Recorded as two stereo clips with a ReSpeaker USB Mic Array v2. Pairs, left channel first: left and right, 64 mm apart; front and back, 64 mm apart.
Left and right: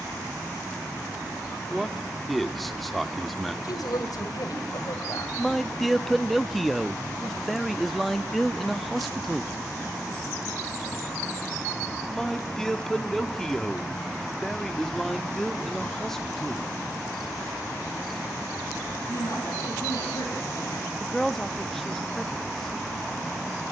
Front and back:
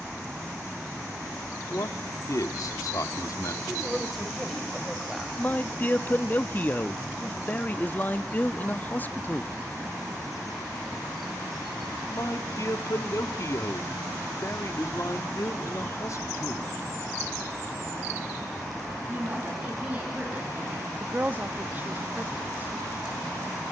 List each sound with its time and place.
1.7 s a man speaking: straight ahead, 1.2 m
3.6 s a woman speaking: 90° left, 3.5 m
5.4 s a man speaking: straight ahead, 0.5 m
12.1 s a man speaking: 5° left, 1.3 m
19.1 s a woman speaking: 115° left, 5.5 m
21.0 s a woman speaking: 170° left, 0.7 m